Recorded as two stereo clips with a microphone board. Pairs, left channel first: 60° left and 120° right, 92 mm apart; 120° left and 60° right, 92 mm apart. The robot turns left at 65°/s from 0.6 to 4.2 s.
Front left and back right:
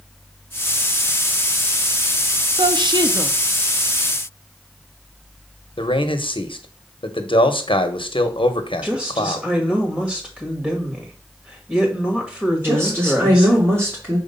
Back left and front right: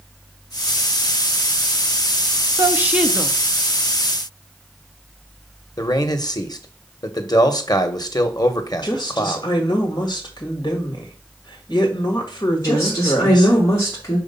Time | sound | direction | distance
2.6 | a woman speaking | 110° right | 0.8 m
5.8 | a man speaking | 75° left | 0.9 m
8.8 | a woman speaking | 160° left | 1.9 m
12.6 | a woman speaking | 175° left | 2 m